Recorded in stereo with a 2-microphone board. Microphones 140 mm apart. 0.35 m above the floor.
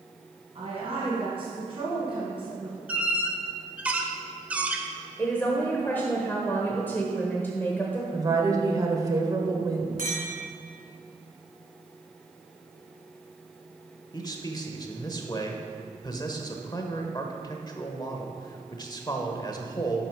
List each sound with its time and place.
0.6 s a woman speaking: 40° right (ahead or behind), 3 m
2.9 s a squeak: 10° right (ahead or behind), 0.8 m
5.2 s a woman speaking: 15° left (ahead or behind), 1.1 m
8.1 s a woman speaking: 25° right (ahead or behind), 1.2 m
10.0 s a clink: 75° right (ahead or behind), 3 m
14.1 s a man speaking: 30° left (ahead or behind), 0.9 m